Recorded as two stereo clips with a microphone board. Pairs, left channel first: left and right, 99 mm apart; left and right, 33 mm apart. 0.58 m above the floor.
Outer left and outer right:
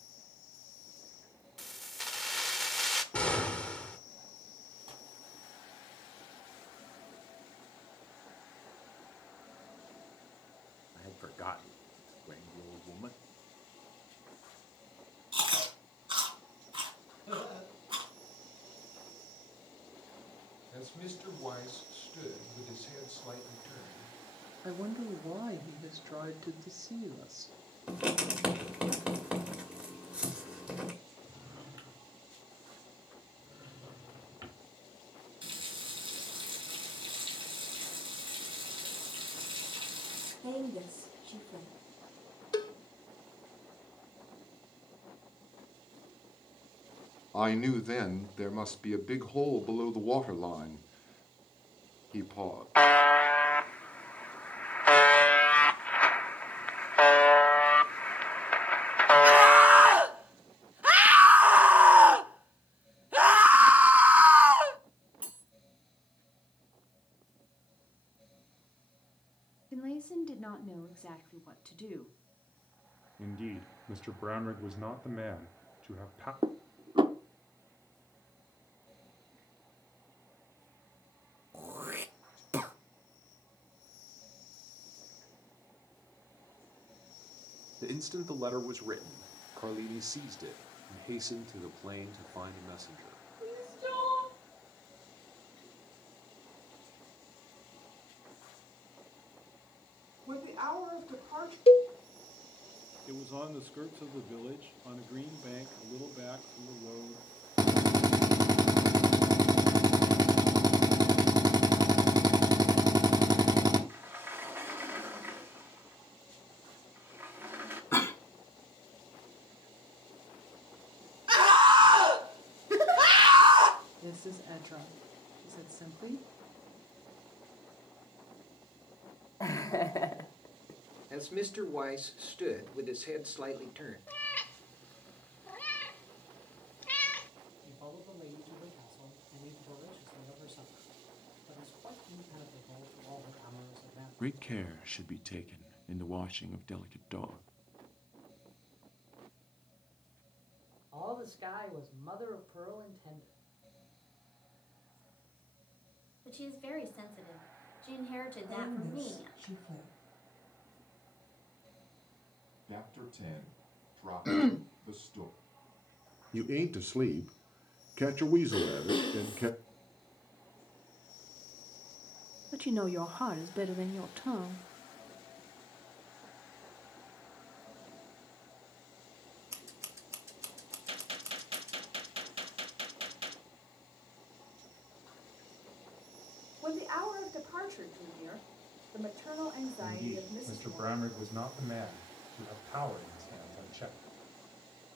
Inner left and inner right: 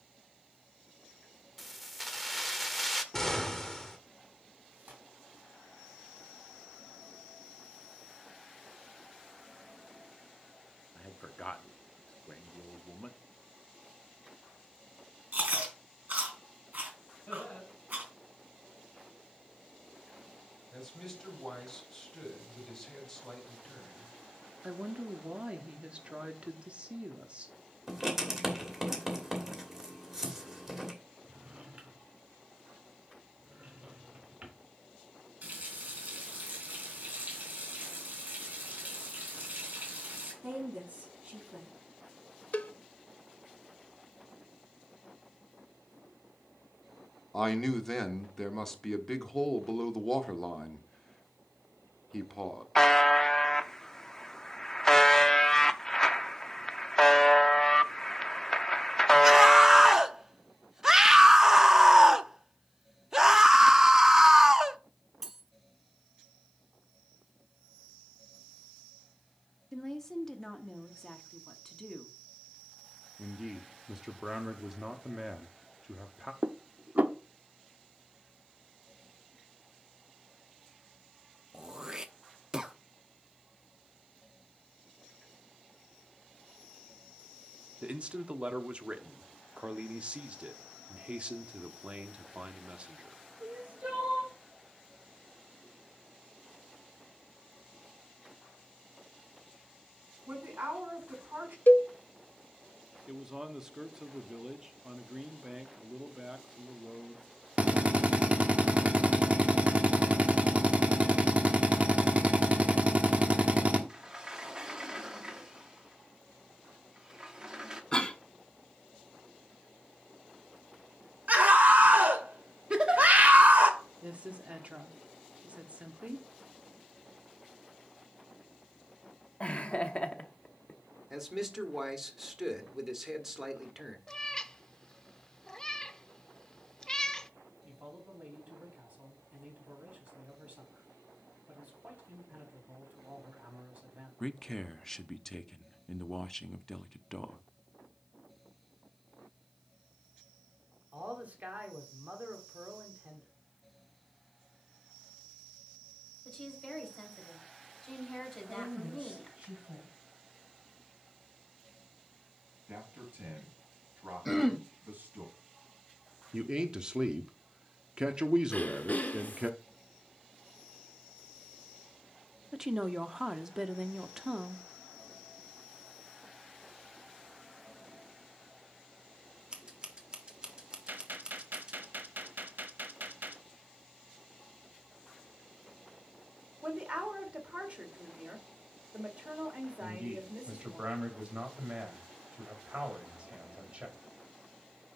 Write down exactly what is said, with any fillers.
I had forgotten the grandy old woman. As Mister Weiss stood with his head slightly turned, I wonder why he has tried to deceive us. Angus, chiefly. I knew then there must be a big hole below the water line. He paused. Finlayson did not know exactly what to do. Indeed, Mister Brownrigg was not the man to have power. The instant the letter was written, Carlini seized it and hastened to the plain to find a messenger. Please don't! When the hour of departure... It was on the skirts of the village, on a green bank a little back from the road. This is Edra, he said simply. As Mister Weiss stood with his head slightly turned, he followed the lady to her castle and made voraciously of her supper, but was quite impenetrable to all her amorous advances. Great care should be taken in the washing of delicate dog. All the sky was mother of pearl and tender. But she is very sensitive. She inherited that oh, from me. Chapter ten. Dropping the Stork. You ain't to sleep. Catch a weasel at it and catch... But you know your heart is better than your tongue. When the hour of departure drew near, the maternal anxiety Indeed, of Missus Mister Brownrigg was not the man to have power in his hands unchecked.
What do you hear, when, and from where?
1.6 s keys jangling: centre (ahead or behind), 1.0 m
3.1 s an explosion: 10° left (ahead or behind), 1.0 m
4.7 s tearing paper: 65° right (ahead or behind), 5 m
10.9 s a man speaking: 30° left (ahead or behind), 0.8 m
15.3 s chewing: 55° right (ahead or behind), 3.5 m
17.3 s laughter: 60° left (ahead or behind), 3.5 m
20.7 s a man speaking: 15° left (ahead or behind), 4 m
24.6 s a woman speaking: 40° right (ahead or behind), 1.0 m
27.9 s writing: 10° right (ahead or behind), 2.5 m
31.2 s a drawer: 40° right (ahead or behind), 3 m
35.4 s a running tap: 60° right (ahead or behind), 3.5 m
40.4 s a woman speaking: 55° right (ahead or behind), 5 m
42.5 s a cowbell: 50° left (ahead or behind), 0.6 m
47.3 s a man speaking: 10° left (ahead or behind), 0.9 m
52.8 s a buzzer: 15° left (ahead or behind), 0.5 m
59.2 s a scream: 15° right (ahead or behind), 0.6 m
65.2 s cutlery clinking: 15° right (ahead or behind), 1.6 m
69.7 s a woman speaking: 10° left (ahead or behind), 1.2 m
73.2 s a man speaking: 10° right (ahead or behind), 0.8 m
76.4 s dishes clattering: 55° right (ahead or behind), 0.6 m
81.5 s throat clearing: 20° right (ahead or behind), 0.7 m
87.8 s a man speaking: 40° right (ahead or behind), 0.9 m
93.4 s crying: 45° right (ahead or behind), 5 m
100.3 s a woman speaking: 65° right (ahead or behind), 5 m
101.7 s a cowbell: 70° left (ahead or behind), 0.6 m
103.1 s a man speaking: 20° right (ahead or behind), 0.9 m
107.6 s a drill: 45° right (ahead or behind), 1.3 m
113.9 s a sliding door: 25° right (ahead or behind), 1.1 m
117.9 s a cough: 25° left (ahead or behind), 1.1 m
121.3 s a scream: 60° right (ahead or behind), 2 m
122.7 s a giggle: 30° right (ahead or behind), 1.3 m
124.0 s a woman speaking: 45° right (ahead or behind), 1.4 m
129.4 s laughter: 35° left (ahead or behind), 0.9 m
131.1 s a man speaking: 15° right (ahead or behind), 1.5 m
134.1 s a cat meowing: 20° left (ahead or behind), 0.5 m
137.6 s a man speaking: 50° right (ahead or behind), 4 m
144.2 s a man speaking: 10° left (ahead or behind), 0.6 m
150.9 s a man speaking: 55° right (ahead or behind), 1.9 m
156.2 s a woman speaking: 15° left (ahead or behind), 3.5 m
158.5 s a woman speaking: 40° right (ahead or behind), 5.5 m
162.7 s a man speaking: 65° right (ahead or behind), 4 m
164.2 s throat clearing: centre (ahead or behind), 1.2 m
166.3 s a man speaking: 25° right (ahead or behind), 0.8 m
168.5 s throat clearing: 55° left (ahead or behind), 0.7 m
172.5 s a woman speaking: 15° right (ahead or behind), 0.8 m
179.5 s scissors: 30° right (ahead or behind), 1.4 m
180.9 s a gunshot: 75° right (ahead or behind), 0.9 m
186.6 s a woman speaking: 40° right (ahead or behind), 2 m
189.8 s a man speaking: 40° right (ahead or behind), 3 m